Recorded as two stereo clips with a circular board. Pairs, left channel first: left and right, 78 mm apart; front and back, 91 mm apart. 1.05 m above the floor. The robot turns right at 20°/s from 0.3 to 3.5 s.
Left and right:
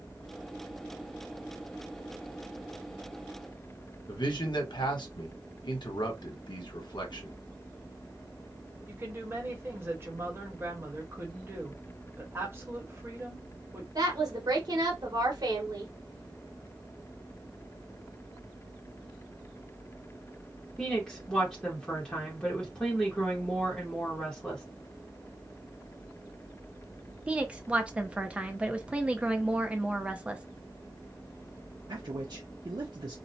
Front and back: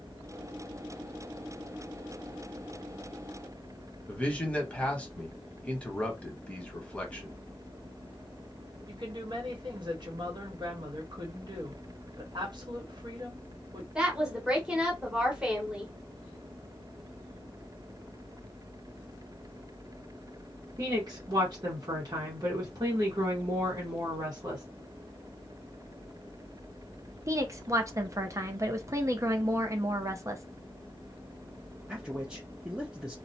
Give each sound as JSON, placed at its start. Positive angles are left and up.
{"t": 4.1, "sound": "a man speaking", "azimuth_deg": 75, "distance_m": 1.0}
{"t": 8.9, "sound": "a woman speaking", "azimuth_deg": -150, "distance_m": 1.2}
{"t": 13.9, "sound": "a woman speaking", "azimuth_deg": -105, "distance_m": 1.2}
{"t": 20.8, "sound": "a woman speaking", "azimuth_deg": 170, "distance_m": 1.0}
{"t": 27.3, "sound": "a woman speaking", "azimuth_deg": -155, "distance_m": 0.5}
{"t": 31.9, "sound": "a man speaking", "azimuth_deg": -100, "distance_m": 0.6}